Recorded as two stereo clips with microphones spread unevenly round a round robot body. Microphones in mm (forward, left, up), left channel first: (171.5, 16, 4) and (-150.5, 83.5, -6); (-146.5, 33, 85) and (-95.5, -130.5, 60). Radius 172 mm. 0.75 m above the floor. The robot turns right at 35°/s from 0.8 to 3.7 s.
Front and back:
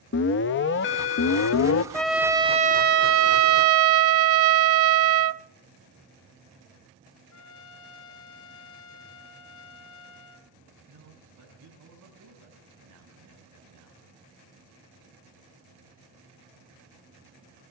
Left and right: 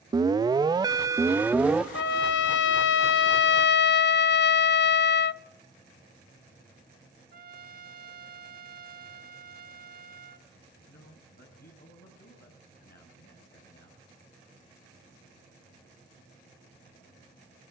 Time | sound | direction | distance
0.1 | an alarm | 40° right | 0.5 m
1.9 | a trumpet | 75° left | 0.5 m
7.3 | a trumpet | 65° right | 0.9 m
10.9 | a man speaking | 130° left | 5 m